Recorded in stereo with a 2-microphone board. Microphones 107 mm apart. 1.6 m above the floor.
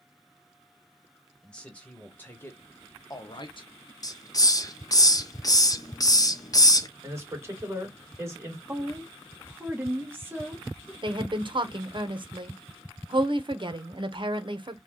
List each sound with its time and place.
1.4 s a man speaking: 10° left (ahead or behind), 1.6 m; by 3.7 s 55° left (ahead or behind), 0.8 m
4.0 s a hiss: 35° left (ahead or behind), 0.6 m
7.0 s a man speaking: 25° right (ahead or behind), 2 m
8.7 s a woman speaking: 20° right (ahead or behind), 1.5 m
11.0 s a woman speaking: 50° right (ahead or behind), 0.8 m